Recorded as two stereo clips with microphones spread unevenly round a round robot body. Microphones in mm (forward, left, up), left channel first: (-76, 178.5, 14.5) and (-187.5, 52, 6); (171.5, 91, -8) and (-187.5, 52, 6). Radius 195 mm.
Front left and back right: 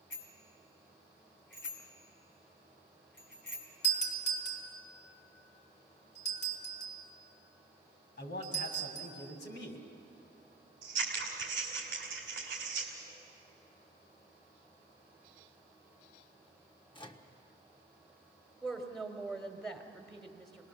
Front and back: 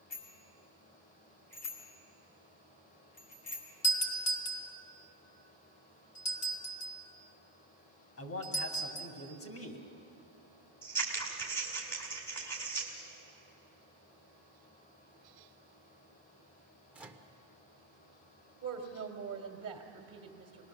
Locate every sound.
0.1 s a bicycle bell: 50° left, 4 m
3.8 s a doorbell: 45° left, 3 m
8.2 s a man speaking: 60° left, 3 m
10.8 s scissors: 80° right, 2 m
16.9 s a microwave: 100° left, 1.3 m
18.6 s a woman speaking: 140° left, 2 m